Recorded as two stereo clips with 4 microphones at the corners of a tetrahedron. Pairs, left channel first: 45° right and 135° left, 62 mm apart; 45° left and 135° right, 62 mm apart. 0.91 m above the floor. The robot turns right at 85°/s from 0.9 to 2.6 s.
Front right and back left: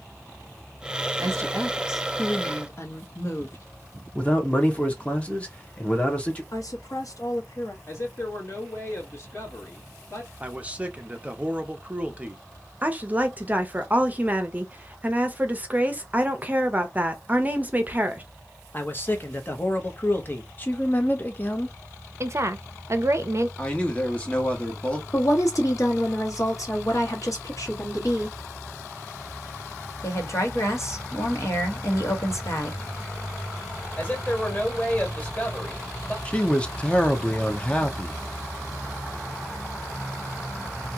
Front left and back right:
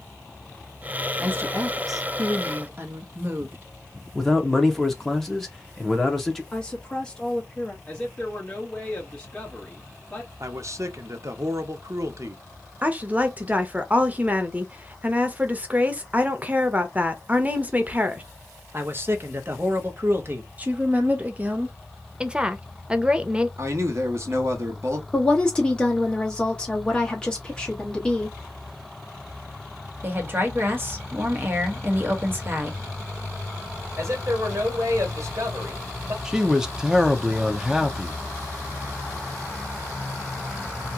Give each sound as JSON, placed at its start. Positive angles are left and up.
{"t": 1.2, "sound": "a woman speaking", "azimuth_deg": 155, "distance_m": 0.9}
{"t": 4.2, "sound": "a man speaking", "azimuth_deg": -30, "distance_m": 0.9}
{"t": 6.5, "sound": "a woman speaking", "azimuth_deg": -30, "distance_m": 1.1}
{"t": 7.9, "sound": "a man speaking", "azimuth_deg": -25, "distance_m": 1.3}
{"t": 10.4, "sound": "a man speaking", "azimuth_deg": -160, "distance_m": 0.7}
{"t": 12.8, "sound": "a woman speaking", "azimuth_deg": 175, "distance_m": 0.7}
{"t": 18.7, "sound": "a man speaking", "azimuth_deg": -90, "distance_m": 0.9}
{"t": 20.6, "sound": "a woman speaking", "azimuth_deg": -85, "distance_m": 0.5}
{"t": 22.2, "sound": "a woman speaking", "azimuth_deg": 155, "distance_m": 0.5}
{"t": 23.6, "sound": "a man speaking", "azimuth_deg": -110, "distance_m": 1.2}
{"t": 25.1, "sound": "a woman speaking", "azimuth_deg": -30, "distance_m": 1.3}
{"t": 30.0, "sound": "a woman speaking", "azimuth_deg": -80, "distance_m": 1.2}
{"t": 34.0, "sound": "a man speaking", "azimuth_deg": -105, "distance_m": 1.6}
{"t": 36.2, "sound": "a man speaking", "azimuth_deg": -70, "distance_m": 0.6}